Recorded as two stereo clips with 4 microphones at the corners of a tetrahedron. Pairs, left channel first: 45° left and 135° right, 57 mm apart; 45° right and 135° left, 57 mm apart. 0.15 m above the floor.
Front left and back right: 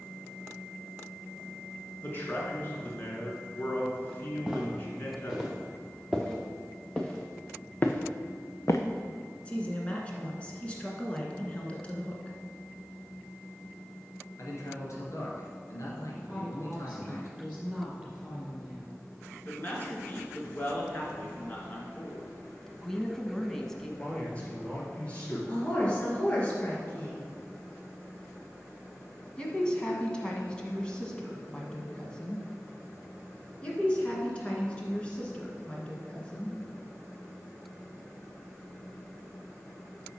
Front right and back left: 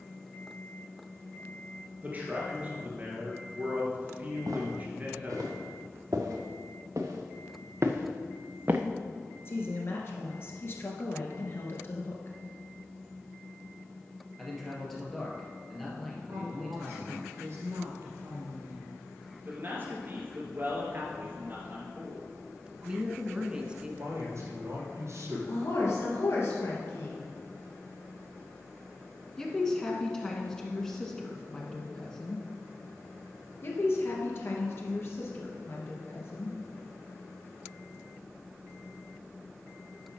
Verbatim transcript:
The trappings of the manor were of feeling and effort. Seizing a match box, he struck a light and held it to the book. I didn't travel till dark, and that might be the only time. Does not define the The masterpiece was well and happily from that time forward. Queen of the Mermaids gave defiance will not be certain. A horse, a horse, Red King. Yippie's happy tidings to your sister, my dear cousin. Yippie's happy tidings to your sister, my dear cousin.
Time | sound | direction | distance
2.0 | a man speaking | 80° left | 2.5 m
4.5 | footsteps | 140° left | 3 m
9.4 | a woman speaking | 20° right | 1.6 m
14.4 | a man speaking | 40° left | 2.5 m
16.3 | a woman speaking | 145° left | 2.0 m
19.4 | a man speaking | 95° left | 3 m
22.7 | a woman speaking | 110° left | 1.1 m
24.0 | a man speaking | 110° left | 3 m
25.5 | a woman speaking | 20° right | 3 m
29.4 | a woman speaking | 5° left | 1.6 m
33.6 | a woman speaking | 20° right | 2 m